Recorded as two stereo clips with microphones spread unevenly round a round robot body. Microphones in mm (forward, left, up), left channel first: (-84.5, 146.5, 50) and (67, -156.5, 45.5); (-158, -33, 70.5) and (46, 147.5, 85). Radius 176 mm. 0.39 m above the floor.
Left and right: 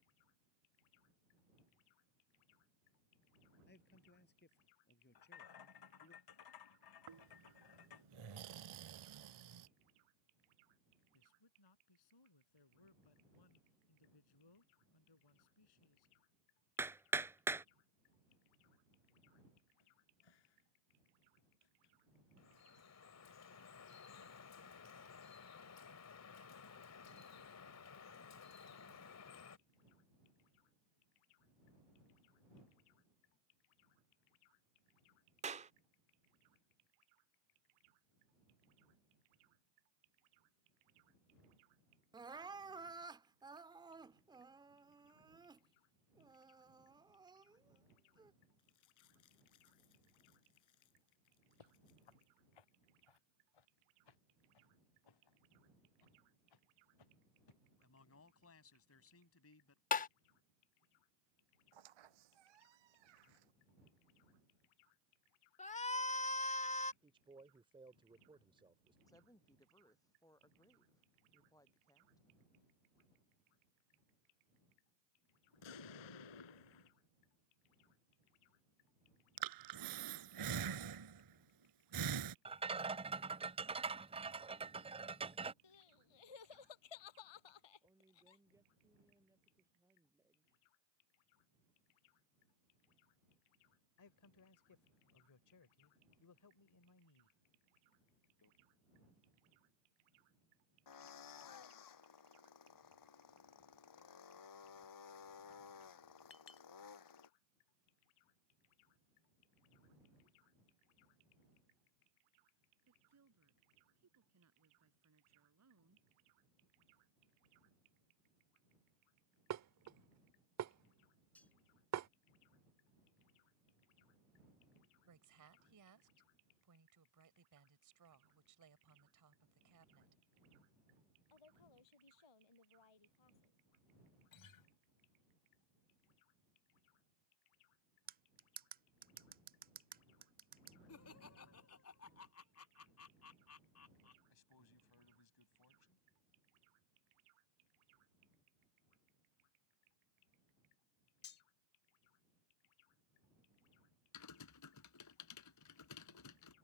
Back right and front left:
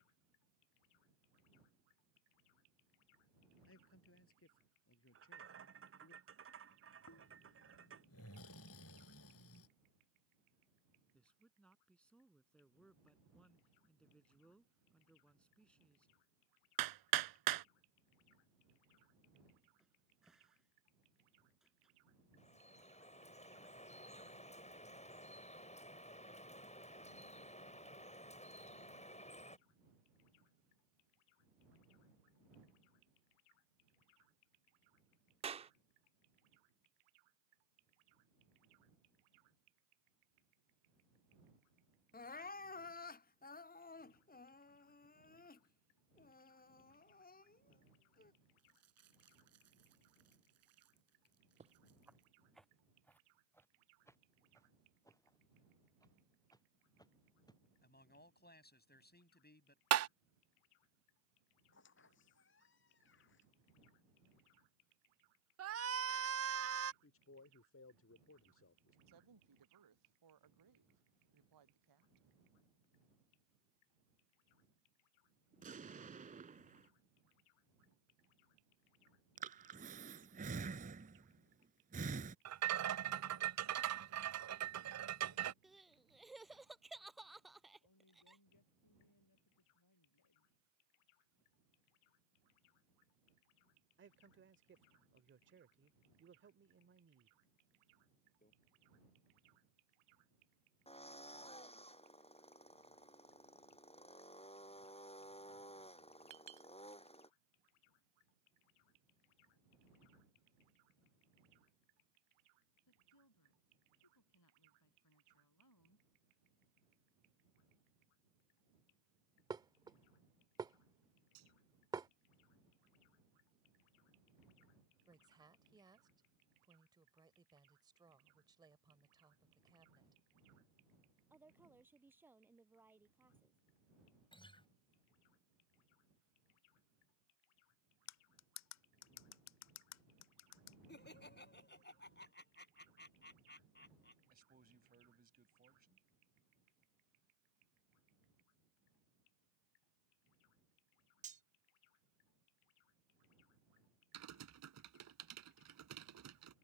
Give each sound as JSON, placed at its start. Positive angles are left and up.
{"t": 3.7, "sound": "a man speaking", "azimuth_deg": 180}
{"t": 5.2, "sound": "a rattle", "azimuth_deg": 85}
{"t": 7.1, "sound": "snoring", "azimuth_deg": -85}
{"t": 11.1, "sound": "a man speaking", "azimuth_deg": 135}
{"t": 16.8, "sound": "hammering", "azimuth_deg": 20}
{"t": 19.8, "sound": "a cupboard door", "azimuth_deg": 130}
{"t": 22.4, "sound": "dripping", "azimuth_deg": 160}
{"t": 35.4, "sound": "a clap", "azimuth_deg": -15}
{"t": 42.1, "sound": "crying", "azimuth_deg": -130}
{"t": 48.6, "sound": "crumpling", "azimuth_deg": 75}
{"t": 51.6, "sound": "footsteps", "azimuth_deg": 105}
{"t": 57.8, "sound": "a man speaking", "azimuth_deg": 165}
{"t": 59.9, "sound": "tapping", "azimuth_deg": 55}
{"t": 61.7, "sound": "a squeak", "azimuth_deg": -80}
{"t": 65.6, "sound": "a shout", "azimuth_deg": 50}
{"t": 67.0, "sound": "a man speaking", "azimuth_deg": -135}
{"t": 69.1, "sound": "a woman speaking", "azimuth_deg": 35}
{"t": 75.5, "sound": "an explosion", "azimuth_deg": 105}
{"t": 79.4, "sound": "breathing", "azimuth_deg": -25}
{"t": 82.5, "sound": "a rattle", "azimuth_deg": 10}
{"t": 85.6, "sound": "crying", "azimuth_deg": 130}
{"t": 87.8, "sound": "a woman speaking", "azimuth_deg": -145}
{"t": 94.0, "sound": "a man speaking", "azimuth_deg": 90}
{"t": 98.4, "sound": "a microwave", "azimuth_deg": 160}
{"t": 100.9, "sound": "a drill", "azimuth_deg": 150}
{"t": 106.3, "sound": "a clink", "azimuth_deg": 60}
{"t": 112.9, "sound": "a woman speaking", "azimuth_deg": -110}
{"t": 119.5, "sound": "dishes clattering", "azimuth_deg": -35}
{"t": 121.3, "sound": "cutlery clinking", "azimuth_deg": 30}
{"t": 125.1, "sound": "a woman speaking", "azimuth_deg": -35}
{"t": 131.3, "sound": "a woman speaking", "azimuth_deg": 125}
{"t": 134.3, "sound": "a guitar", "azimuth_deg": 150}
{"t": 138.1, "sound": "cutlery clinking", "azimuth_deg": -125}
{"t": 140.9, "sound": "laughter", "azimuth_deg": 165}
{"t": 144.3, "sound": "a man speaking", "azimuth_deg": 100}
{"t": 151.2, "sound": "cutlery clinking", "azimuth_deg": 90}
{"t": 154.1, "sound": "typing on a keyboard", "azimuth_deg": 70}